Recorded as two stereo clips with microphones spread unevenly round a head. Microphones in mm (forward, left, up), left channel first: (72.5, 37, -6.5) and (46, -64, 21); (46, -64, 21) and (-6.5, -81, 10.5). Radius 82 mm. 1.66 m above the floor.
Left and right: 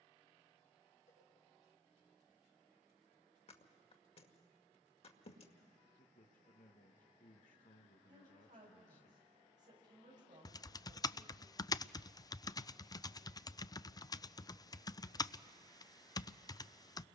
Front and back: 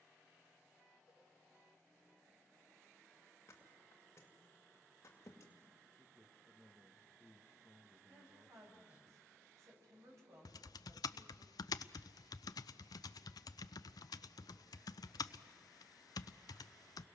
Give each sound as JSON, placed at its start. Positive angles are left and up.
{"t": 1.1, "sound": "a cowbell", "azimuth_deg": 125, "distance_m": 9.5}
{"t": 3.5, "sound": "a thud", "azimuth_deg": 50, "distance_m": 2.0}
{"t": 6.0, "sound": "a man speaking", "azimuth_deg": 110, "distance_m": 1.7}
{"t": 8.1, "sound": "a woman speaking", "azimuth_deg": -140, "distance_m": 8.5}
{"t": 10.4, "sound": "typing on a keyboard", "azimuth_deg": 20, "distance_m": 0.5}